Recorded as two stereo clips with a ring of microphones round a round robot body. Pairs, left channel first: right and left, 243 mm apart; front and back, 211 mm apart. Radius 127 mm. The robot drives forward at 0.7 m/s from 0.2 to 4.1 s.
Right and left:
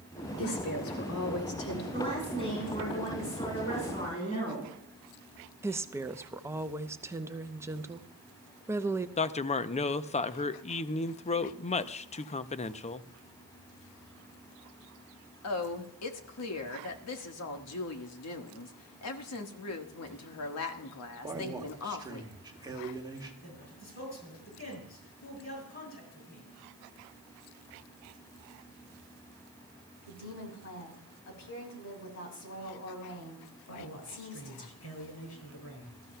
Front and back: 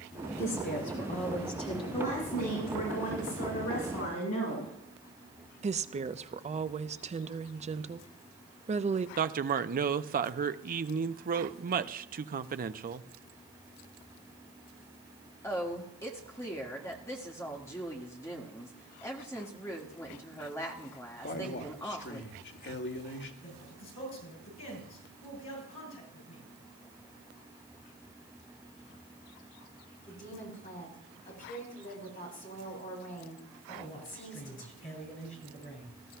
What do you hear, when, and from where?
0.4 s a woman speaking: 50° right, 3 m; by 1.8 s 70° right, 2.5 m
1.9 s a woman speaking: 20° right, 8 m; by 4.7 s 25° right, 6.5 m
5.6 s a woman speaking: 160° left, 0.6 m
9.2 s a man speaking: 145° right, 0.6 m
15.4 s a woman speaking: 80° right, 1.5 m
21.2 s a man speaking: 20° left, 1.7 m
23.4 s a man speaking: 35° right, 7 m
30.1 s a woman speaking: 55° right, 4 m
33.7 s a man speaking: 65° right, 4.5 m